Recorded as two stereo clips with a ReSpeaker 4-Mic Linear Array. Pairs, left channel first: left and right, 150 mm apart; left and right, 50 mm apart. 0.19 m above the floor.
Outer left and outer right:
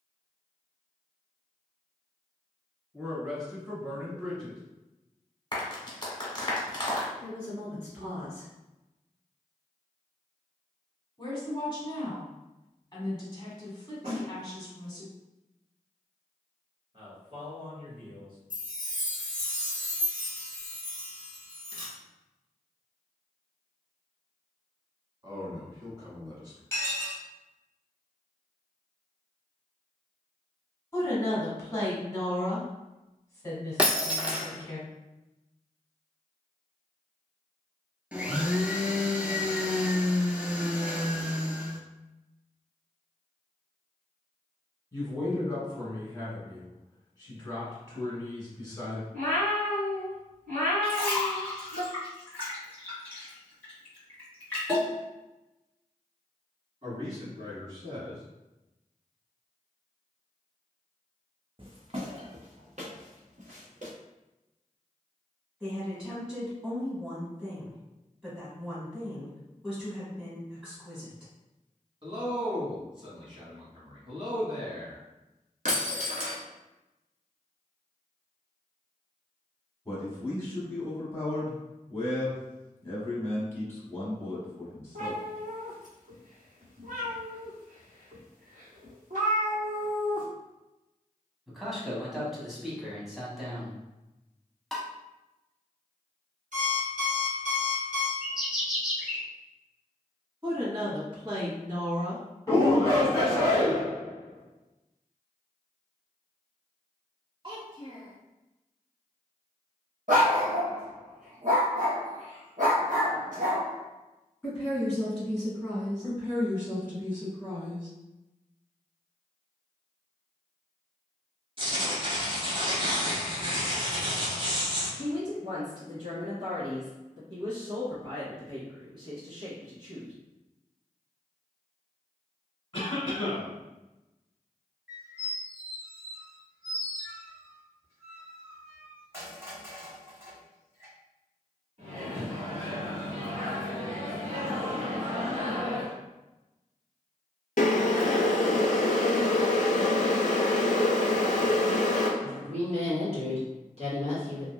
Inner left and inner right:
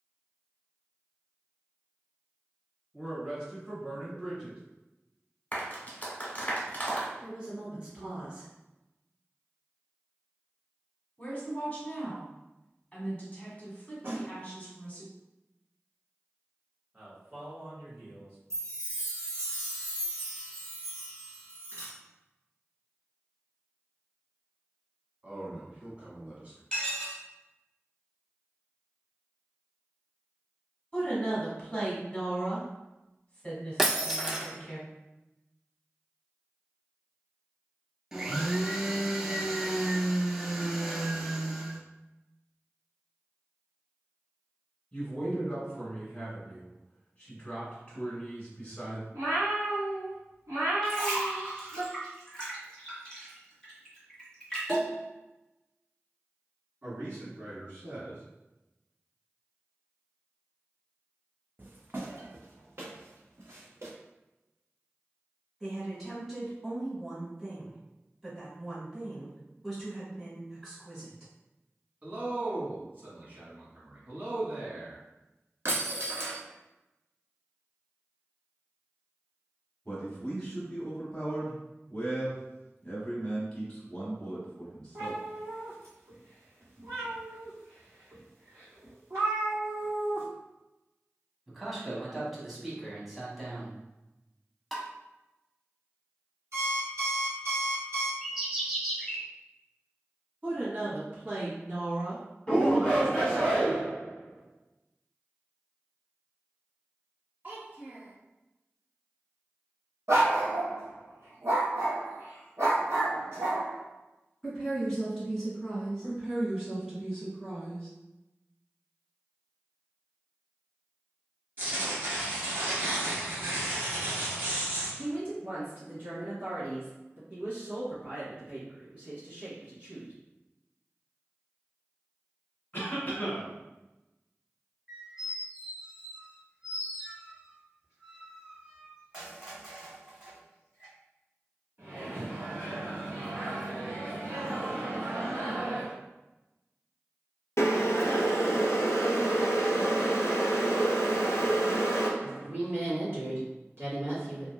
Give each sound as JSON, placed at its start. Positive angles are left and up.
{"t": 2.9, "sound": "a man speaking", "side_deg": -20, "distance_m": 1.9}
{"t": 5.5, "sound": "a clap", "side_deg": 30, "distance_m": 1.0}
{"t": 7.2, "sound": "a woman speaking", "side_deg": -15, "distance_m": 1.9}
{"t": 11.2, "sound": "a woman speaking", "side_deg": 30, "distance_m": 1.1}
{"t": 14.0, "sound": "a snare drum", "side_deg": -50, "distance_m": 1.5}
{"t": 16.9, "sound": "a man speaking", "side_deg": -40, "distance_m": 2.0}
{"t": 18.5, "sound": "a chime", "side_deg": -90, "distance_m": 1.2}
{"t": 21.7, "sound": "a camera shutter", "side_deg": -50, "distance_m": 0.9}
{"t": 25.2, "sound": "a man speaking", "side_deg": -30, "distance_m": 1.3}
{"t": 26.7, "sound": "dishes clattering", "side_deg": 20, "distance_m": 0.9}
{"t": 30.9, "sound": "a woman speaking", "side_deg": 25, "distance_m": 1.1}
{"t": 33.8, "sound": "breaking glass", "side_deg": -10, "distance_m": 0.6}
{"t": 38.1, "sound": "a blender", "side_deg": -10, "distance_m": 0.5}
{"t": 44.9, "sound": "a man speaking", "side_deg": 15, "distance_m": 1.1}
{"t": 49.1, "sound": "a cat meowing", "side_deg": -80, "distance_m": 1.8}
{"t": 50.8, "sound": "a splash", "side_deg": 10, "distance_m": 1.7}
{"t": 56.8, "sound": "a man speaking", "side_deg": -40, "distance_m": 1.8}
{"t": 61.6, "sound": "footsteps", "side_deg": -40, "distance_m": 0.6}
{"t": 65.6, "sound": "a woman speaking", "side_deg": -5, "distance_m": 1.2}
{"t": 72.0, "sound": "a man speaking", "side_deg": -40, "distance_m": 1.3}
{"t": 75.7, "sound": "breaking glass", "side_deg": -65, "distance_m": 0.9}
{"t": 79.8, "sound": "a man speaking", "side_deg": 20, "distance_m": 1.0}
{"t": 85.0, "sound": "a cat meowing", "side_deg": -65, "distance_m": 1.7}
{"t": 91.5, "sound": "a man speaking", "side_deg": 0, "distance_m": 1.0}
{"t": 94.7, "sound": "tapping", "side_deg": 5, "distance_m": 0.6}
{"t": 96.5, "sound": "an alarm clock", "side_deg": -65, "distance_m": 1.7}
{"t": 98.2, "sound": "a bird", "side_deg": -5, "distance_m": 0.8}
{"t": 100.4, "sound": "a woman speaking", "side_deg": -30, "distance_m": 1.3}
{"t": 102.5, "sound": "a shout", "side_deg": 20, "distance_m": 1.1}
{"t": 107.4, "sound": "a child speaking", "side_deg": -35, "distance_m": 0.8}
{"t": 110.1, "sound": "a dog barking", "side_deg": -70, "distance_m": 1.8}
{"t": 114.4, "sound": "a woman speaking", "side_deg": 0, "distance_m": 1.8}
{"t": 116.0, "sound": "a woman speaking", "side_deg": -20, "distance_m": 1.3}
{"t": 121.6, "sound": "tearing paper", "side_deg": -40, "distance_m": 1.4}
{"t": 125.0, "sound": "a woman speaking", "side_deg": -40, "distance_m": 1.4}
{"t": 127.3, "sound": "a man speaking", "side_deg": -35, "distance_m": 1.5}
{"t": 132.7, "sound": "a cough", "side_deg": 35, "distance_m": 1.3}
{"t": 134.9, "sound": "a squeak", "side_deg": -15, "distance_m": 1.6}
{"t": 141.8, "sound": "a microwave", "side_deg": -50, "distance_m": 1.8}
{"t": 147.6, "sound": "boiling", "side_deg": 75, "distance_m": 0.6}
{"t": 152.2, "sound": "a woman speaking", "side_deg": -50, "distance_m": 1.9}